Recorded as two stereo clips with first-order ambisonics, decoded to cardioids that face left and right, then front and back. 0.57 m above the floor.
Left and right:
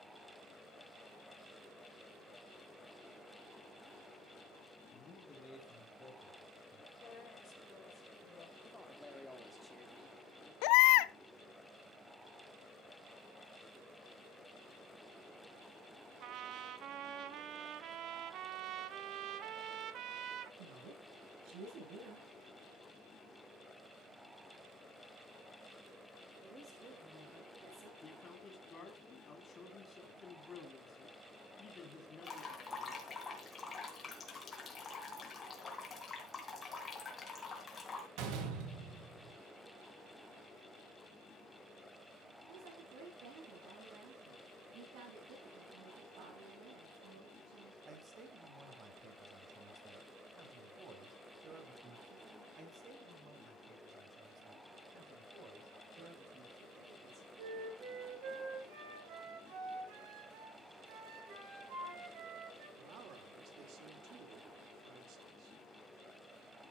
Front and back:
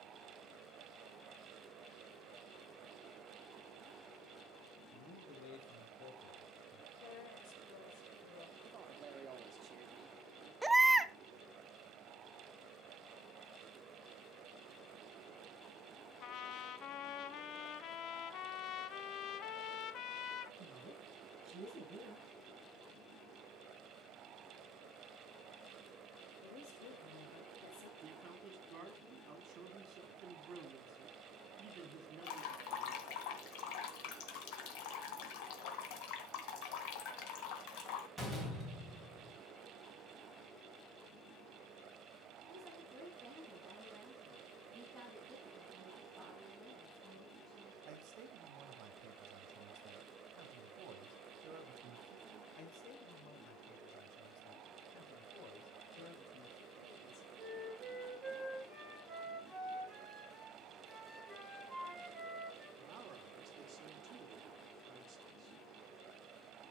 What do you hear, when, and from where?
4.9 s a man speaking: 25° left, 3.5 m; by 6.8 s 25° right, 3 m
6.9 s a woman speaking: 25° left, 2 m
8.6 s a man speaking: 170° left, 1.2 m
10.6 s a baby crying: 100° left, 0.5 m
16.2 s a trumpet: 45° right, 0.8 m
20.6 s a woman speaking: 120° right, 6.5 m
26.4 s a woman speaking: 25° right, 2 m
28.0 s a man speaking: 150° left, 1.6 m
32.2 s dripping: 15° left, 2.5 m
38.2 s a door slam: 85° right, 3 m
42.5 s a woman speaking: 95° right, 6 m
47.9 s a man speaking: 155° right, 1.7 m
52.5 s a man speaking: 35° right, 3 m
57.4 s a flute: 95° right, 7.5 m
62.8 s a man speaking: 125° right, 1.6 m